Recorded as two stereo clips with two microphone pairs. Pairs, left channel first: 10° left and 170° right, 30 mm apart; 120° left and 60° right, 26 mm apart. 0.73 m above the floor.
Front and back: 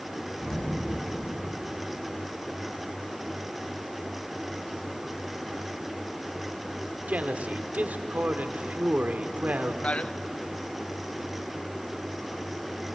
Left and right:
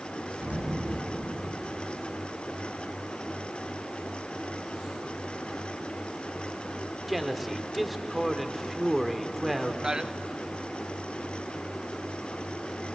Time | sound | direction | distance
0.4 | an explosion | 70° right | 5.5 m
7.1 | a man speaking | 145° right | 1.5 m
9.8 | a man speaking | 10° right | 0.6 m